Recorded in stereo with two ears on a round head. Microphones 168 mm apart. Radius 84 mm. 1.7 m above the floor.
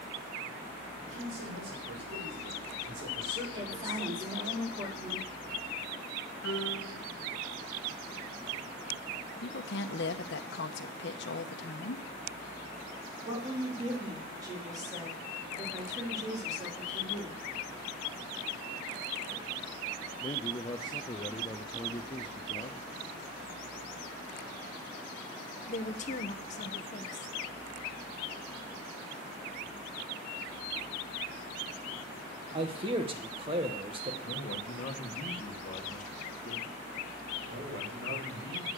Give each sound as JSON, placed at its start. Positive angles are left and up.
{"t": 1.0, "sound": "a man speaking", "side_deg": -80, "distance_m": 7.5}
{"t": 3.5, "sound": "a woman speaking", "side_deg": -25, "distance_m": 4.5}
{"t": 6.4, "sound": "a piano", "side_deg": 70, "distance_m": 1.1}
{"t": 9.4, "sound": "a woman speaking", "side_deg": 60, "distance_m": 1.1}
{"t": 13.2, "sound": "a woman speaking", "side_deg": -20, "distance_m": 4.0}
{"t": 20.2, "sound": "a man speaking", "side_deg": 20, "distance_m": 0.7}
{"t": 25.7, "sound": "a woman speaking", "side_deg": 40, "distance_m": 1.0}
{"t": 32.5, "sound": "a man speaking", "side_deg": -30, "distance_m": 1.6}
{"t": 34.2, "sound": "a man speaking", "side_deg": 40, "distance_m": 1.9}
{"t": 37.5, "sound": "a man speaking", "side_deg": -70, "distance_m": 8.5}